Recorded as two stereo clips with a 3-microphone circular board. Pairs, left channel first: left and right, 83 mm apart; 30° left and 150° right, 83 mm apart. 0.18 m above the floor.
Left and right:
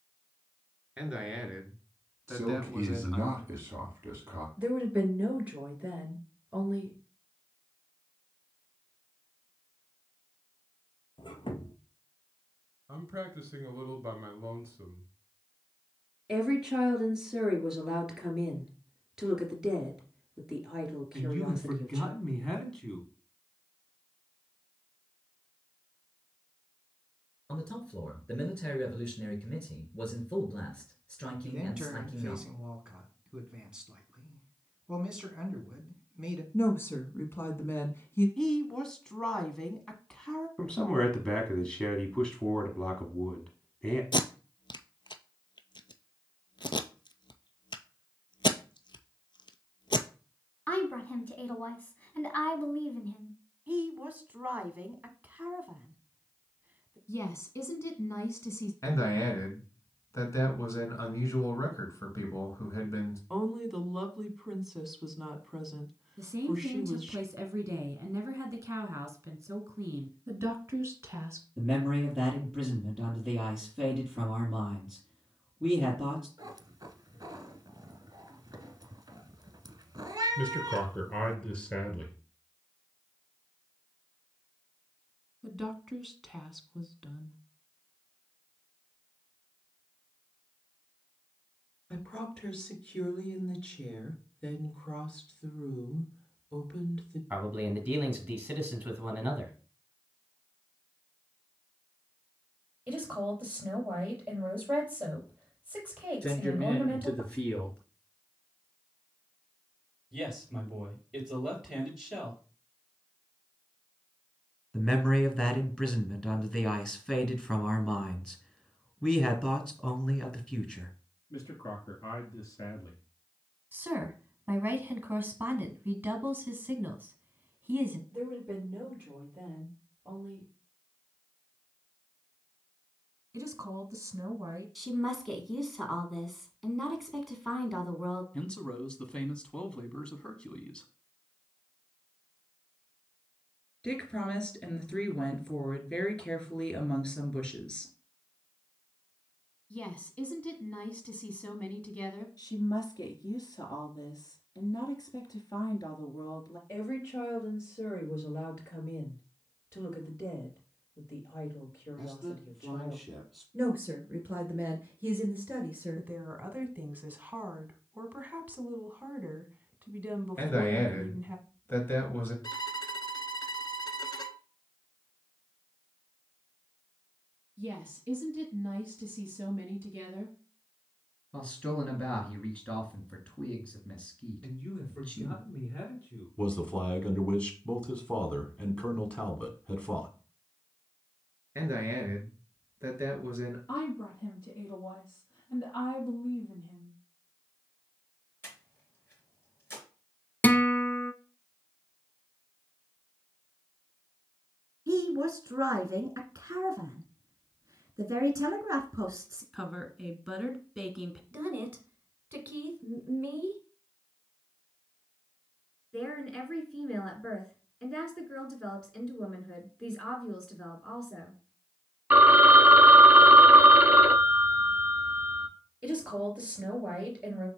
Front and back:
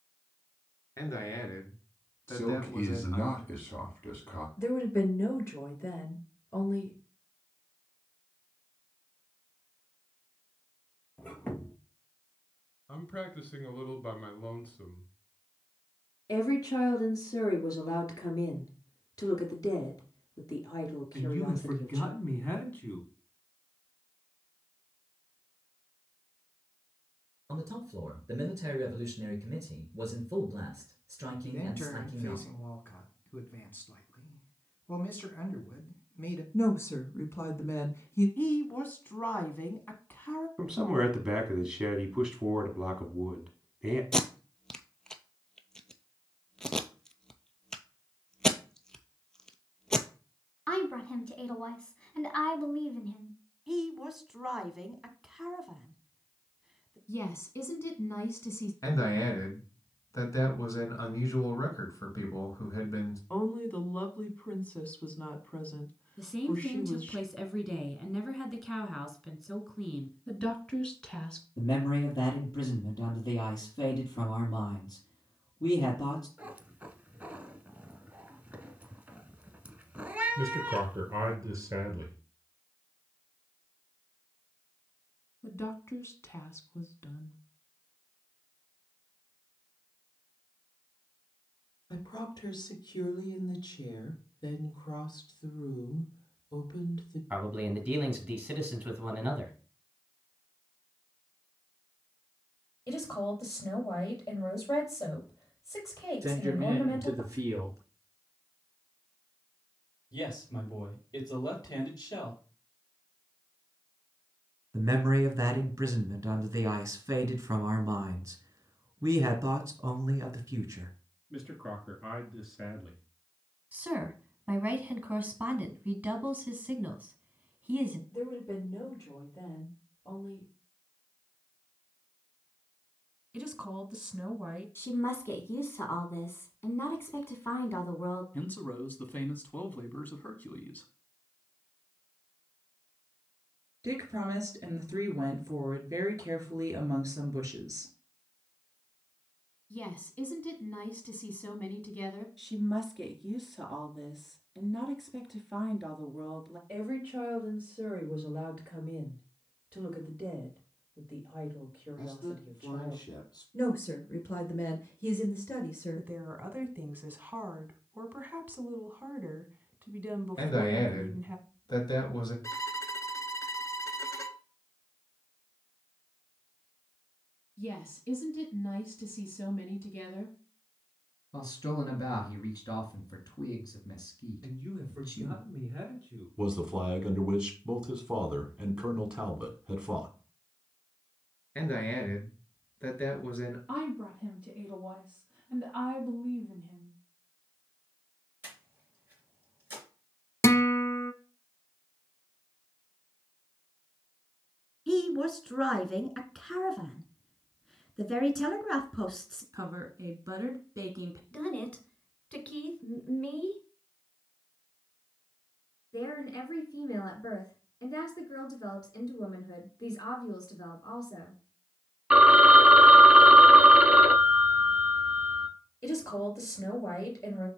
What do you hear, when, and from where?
1.0 s a man speaking: 15° right, 2 m; by 3.3 s 15° left, 1.1 m
2.3 s a man speaking: 30° right, 4 m
4.6 s a woman speaking: 20° right, 2.5 m
11.2 s a squeak: 105° left, 1.4 m
12.9 s a man speaking: 35° right, 1.9 m
16.3 s a woman speaking: 10° right, 2.5 m
21.1 s a man speaking: 15° left, 1.6 m
27.5 s a man speaking: 160° left, 3.5 m
31.4 s a man speaking: 15° right, 1.8 m
36.5 s a woman speaking: 55° left, 1.5 m
38.4 s a woman speaking: 20° left, 1.4 m
40.6 s a man speaking: 145° left, 1.0 m
44.1 s tape being pulled: 110° left, 0.6 m
50.7 s a woman speaking: 75° left, 1.7 m
53.7 s a woman speaking: 70° right, 1.0 m
57.1 s a woman speaking: 60° left, 1.2 m
58.8 s a man speaking: 55° left, 2 m
63.3 s a woman speaking: 5° right, 1.2 m
66.2 s a woman speaking: 55° right, 2.0 m
70.3 s a woman speaking: 45° right, 1.8 m
71.6 s a man speaking: 5° right, 4 m
76.4 s a cat meowing: 85° right, 1.0 m
80.4 s a man speaking: 160° left, 3.5 m
85.4 s a woman speaking: straight ahead, 1.3 m
91.9 s a woman speaking: 10° left, 2.5 m
97.3 s a man speaking: 115° right, 1.4 m
102.9 s a woman speaking: 20° right, 4 m
106.2 s a man speaking: 160° left, 3 m
110.1 s a man speaking: 10° right, 4 m
114.7 s a man speaking: 170° left, 2.0 m
121.3 s a man speaking: 120° left, 2 m
123.7 s a woman speaking: 110° right, 1.5 m
128.1 s a woman speaking: 20° right, 3.5 m
133.3 s a woman speaking: 70° right, 1.3 m
134.8 s a woman speaking: straight ahead, 1.9 m
138.3 s a man speaking: 35° left, 1.2 m
143.8 s a woman speaking: 165° left, 3.5 m
149.7 s a woman speaking: 50° left, 1.2 m
152.4 s a woman speaking: 120° left, 2 m
156.7 s a woman speaking: 140° left, 3 m
162.0 s a man speaking: 5° right, 4 m
163.5 s a woman speaking: 25° right, 2 m
166.0 s a woman speaking: 125° right, 1.1 m
170.4 s a man speaking: 20° left, 2.5 m
172.4 s a violin: 70° left, 0.7 m
177.6 s a woman speaking: 30° right, 3.5 m
181.3 s a man speaking: 15° left, 2.5 m
184.4 s a man speaking: 145° left, 2.5 m
186.4 s a man speaking: 145° left, 1.7 m
191.6 s a man speaking: 35° right, 3.5 m
193.7 s a woman speaking: 135° left, 2.5 m
198.4 s breathing: 150° left, 3 m
200.4 s a guitar: 40° left, 0.5 m
204.9 s a woman speaking: 55° right, 1.9 m
209.5 s a woman speaking: 175° right, 1.7 m
211.3 s a woman speaking: 40° right, 1.7 m
215.9 s a woman speaking: 5° left, 2.5 m
222.1 s a phone ringing: 95° right, 0.7 m
225.8 s a woman speaking: 20° right, 3.5 m